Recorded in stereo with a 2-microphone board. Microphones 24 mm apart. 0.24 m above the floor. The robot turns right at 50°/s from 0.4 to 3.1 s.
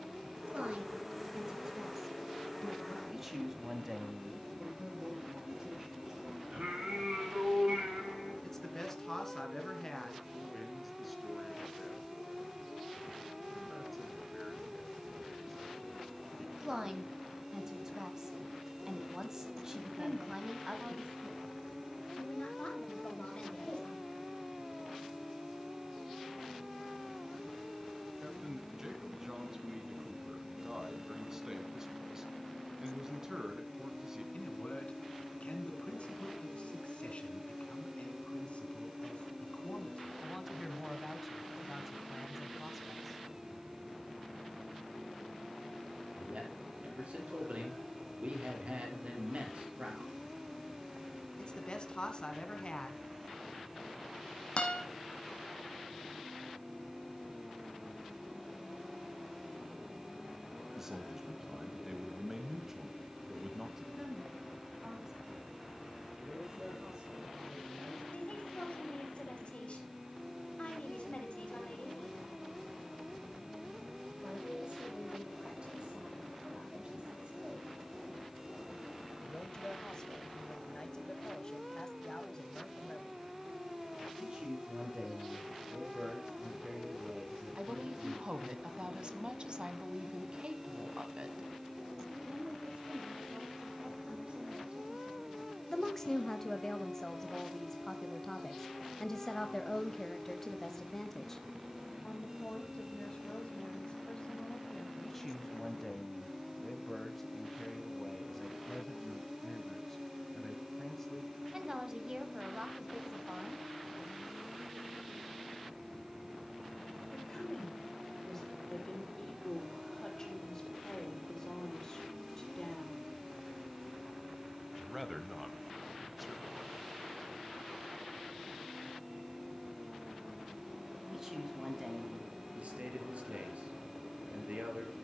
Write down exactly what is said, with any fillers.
You choose one day. It's the best toss I've ever had. Who wins the story of the death? That's a very Flying, answered Scraps, and at once she began climbing up to the floor. You were not fond of Uncle Bob anyways. Captain Jacob John Tweed Cooper died during the stay of this place, and was interred at Port Desire. In a word, can the principle of succession become a principle of equality? I want to hear more about you, about your plans and prospects. Yet, ever since opening, we have had an immense crowd. It's the best toss I've ever had. The soldiers replied that they would remain neutral, but would not defend them. Methinks you also need to meditation. I need to meditate, my lady. One of the servants made a part to the side, about their keys on school. Going to their hostel, and the Knights of the Fellowship passed the hours of mirth and revelry. You choose one day, four birds, and carry away. I believe you hope it about as much as I believe you capable of it. The monks knew how to avail themselves of all these popular topics, and to set off their own character to the best advantage. On the point of Nurse Rosemary's personal appearance. You choose one day, red birds, and carry it away as a pleasant remembrance of a princely... Ten dollars a year for a rock as big as a barn? They're coming. Like an eagle clutching his prey with his arms swooped down. I'd rather not, answered Luella. We choose one day, he stated his case, and the other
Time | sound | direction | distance
0.5 | a woman speaking | 70° right (ahead or behind) | 3.5 m
3.1 | a man speaking | 10° right (ahead or behind) | 2 m
4.6 | a man speaking | 25° right (ahead or behind) | 5.5 m
6.5 | singing | 75° right (ahead or behind) | 8 m
8.4 | a man speaking | 15° left (ahead or behind) | 2.5 m
10.3 | a man speaking | centre (ahead or behind) | 2.5 m
16.6 | a woman speaking | 20° right (ahead or behind) | 1.3 m
20.0 | a woman speaking | 40° right (ahead or behind) | 2.5 m
22.1 | a woman speaking | 45° left (ahead or behind) | 4.5 m
28.2 | a man speaking | 20° right (ahead or behind) | 1.8 m
34.3 | a man speaking | 55° left (ahead or behind) | 3 m
40.2 | a man speaking | centre (ahead or behind) | 1.6 m
46.1 | a man speaking | 65° right (ahead or behind) | 5 m
51.4 | a man speaking | 40° left (ahead or behind) | 2 m
54.6 | a guitar | 55° left (ahead or behind) | 2.5 m
60.8 | a man speaking | 15° right (ahead or behind) | 1.5 m
64.0 | a woman speaking | 20° right (ahead or behind) | 2.5 m
66.2 | a man speaking | 30° right (ahead or behind) | 5 m
68.1 | a woman speaking | 50° left (ahead or behind) | 5.5 m
74.2 | a woman speaking | 50° right (ahead or behind) | 9 m
79.2 | a man speaking | 30° left (ahead or behind) | 1.2 m
84.1 | a man speaking | 40° right (ahead or behind) | 4 m
87.5 | a woman speaking | 40° right (ahead or behind) | 1.3 m
92.2 | a woman speaking | 50° right (ahead or behind) | 8.5 m
95.7 | a woman speaking | 20° left (ahead or behind) | 0.9 m
102.0 | a woman speaking | 40° left (ahead or behind) | 1.2 m
105.0 | a man speaking | 10° left (ahead or behind) | 1.1 m
111.5 | a woman speaking | 25° right (ahead or behind) | 1.2 m
117.1 | a woman speaking | 20° left (ahead or behind) | 5.5 m
118.7 | a woman speaking | 20° left (ahead or behind) | 5.5 m
124.8 | a man speaking | centre (ahead or behind) | 0.9 m
131.1 | a man speaking | 20° right (ahead or behind) | 2 m
132.6 | a man speaking | 75° right (ahead or behind) | 4 m